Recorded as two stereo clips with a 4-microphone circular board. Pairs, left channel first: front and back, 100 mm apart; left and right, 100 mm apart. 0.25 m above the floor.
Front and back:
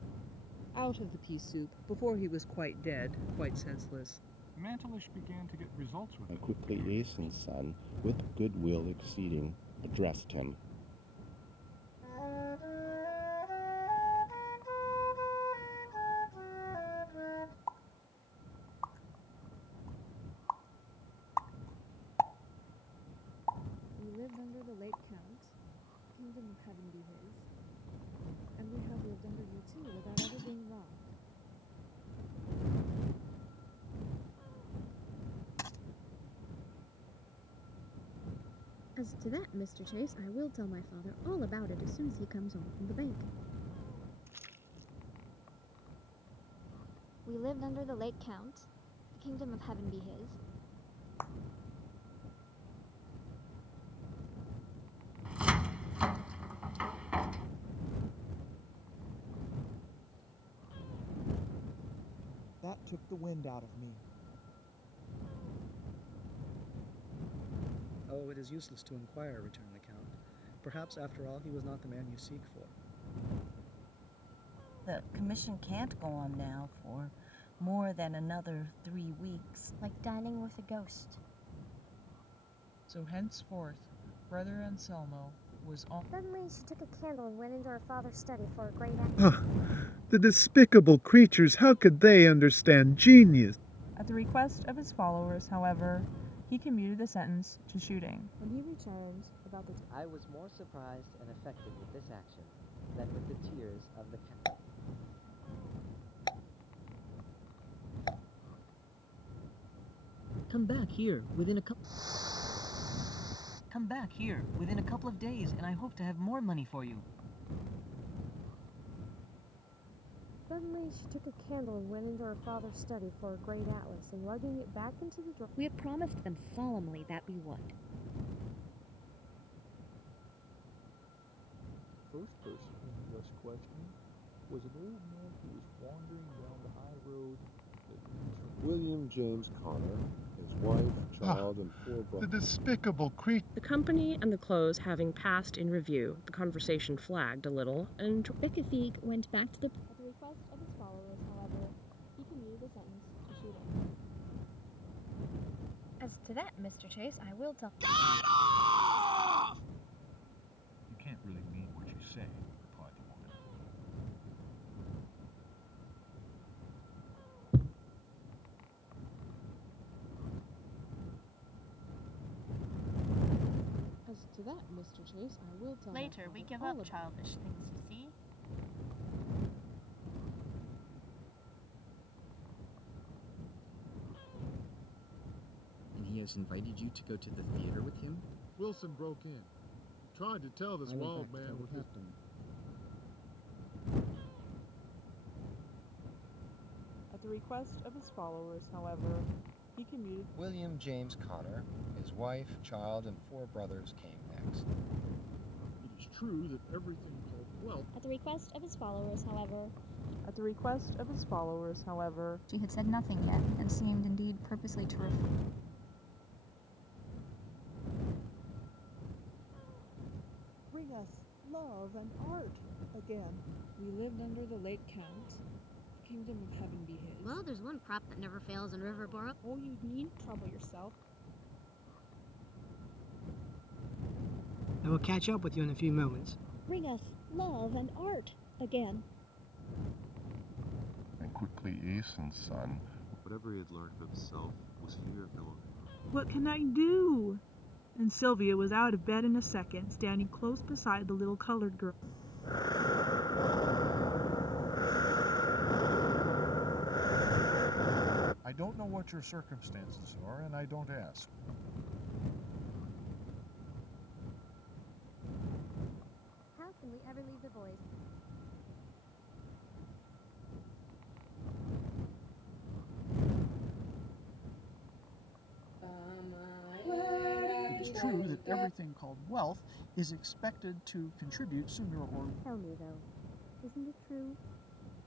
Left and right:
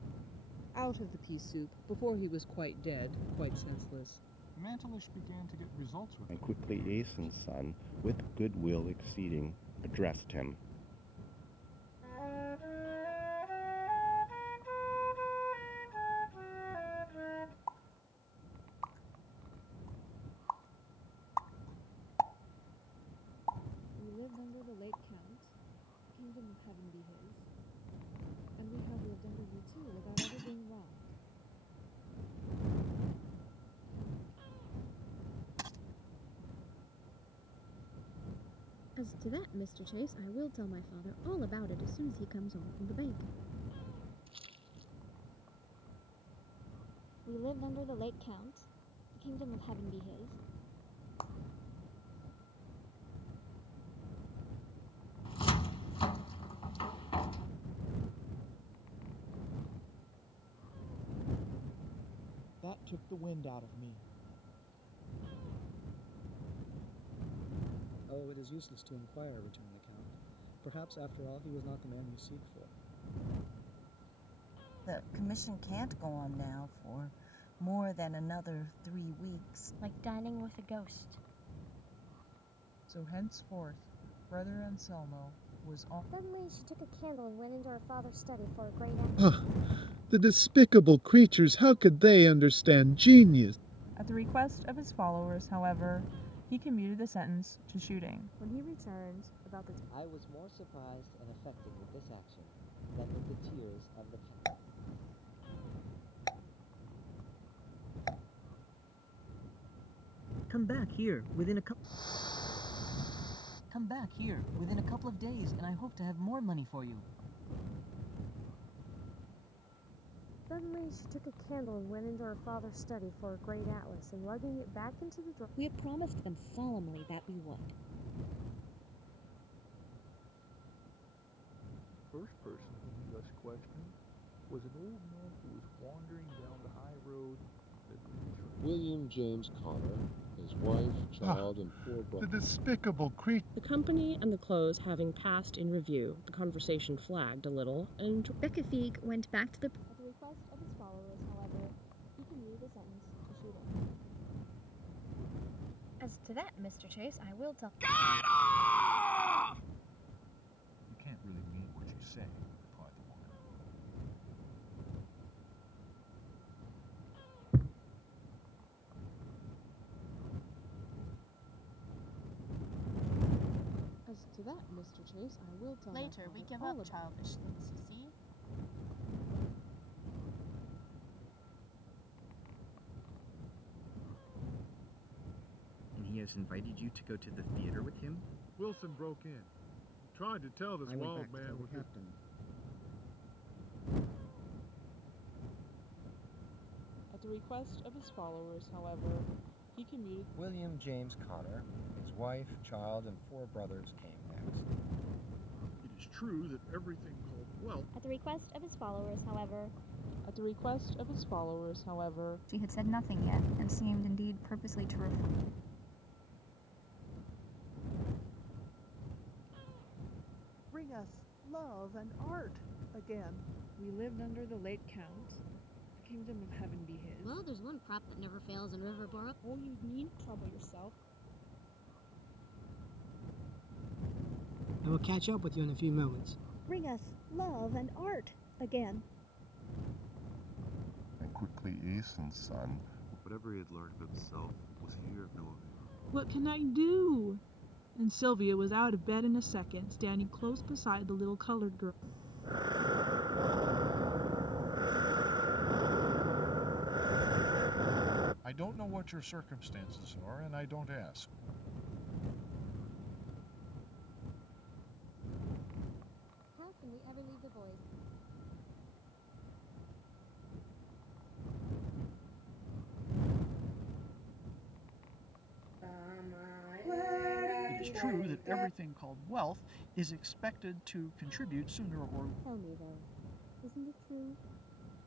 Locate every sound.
0.7 s a woman speaking: 35° left; by 4.2 s 100° left
4.6 s a man speaking: 115° left
6.3 s a man speaking: 165° left
12.0 s a flute: 25° left
17.7 s a pop: 50° left
24.0 s a woman speaking: 125° left
30.2 s a clunk: 5° right
35.6 s a dropped coin: 50° right
39.0 s a woman speaking: 50° left
44.3 s a splash: 115° right
47.3 s a woman speaking: 90° left
51.2 s a clap: 70° left
55.2 s a cupboard door: 105° left
62.6 s a man speaking: 55° left
68.1 s a man speaking: 90° left
74.9 s a woman speaking: 125° left
79.8 s a woman speaking: 145° right
82.9 s a woman speaking: 90° left
86.1 s a woman speaking: 115° right
89.2 s a man speaking: 65° right
94.0 s a woman speaking: 45° right
98.4 s a woman speaking: 155° right
99.9 s a man speaking: 105° left
104.5 s a pop: 40° left
110.5 s a man speaking: 25° left
111.8 s a splash: 130° left
113.7 s a man speaking: 75° right
120.5 s a woman speaking: 140° left
125.6 s a woman speaking: 105° left
132.0 s a man speaking: 165° left
138.6 s a man speaking: 115° left
141.2 s a man speaking: 55° right
143.6 s a woman speaking: 85° right
148.4 s a woman speaking: 5° left
149.9 s a woman speaking: 40° right
156.0 s a woman speaking: 45° right
157.8 s a shout: 160° left
160.9 s a man speaking: 120° right
167.5 s a thud: 150° right
174.1 s a woman speaking: 140° left
175.9 s a woman speaking: 105° left
186.0 s a man speaking: 20° left
188.6 s a man speaking: 20° left
190.9 s a man speaking: 170° left
197.1 s a woman speaking: 65° left
200.4 s a man speaking: 110° left
205.8 s a man speaking: 5° right
207.9 s a woman speaking: 15° right
210.2 s a woman speaking: 65° left
212.5 s a woman speaking: 35° left
220.7 s a woman speaking: 175° left
223.8 s a woman speaking: 15° left
227.2 s a woman speaking: 80° left
229.4 s a woman speaking: 80° left
234.8 s a man speaking: 80° right
236.7 s a woman speaking: 25° left
241.2 s a man speaking: 115° right
243.2 s a man speaking: 35° left
246.1 s a woman speaking: 65° right
252.0 s breathing: 50° right
258.4 s a man speaking: straight behind
266.6 s a woman speaking: 65° right
275.8 s singing: 30° right
277.7 s a man speaking: 15° right
282.4 s a woman speaking: 70° right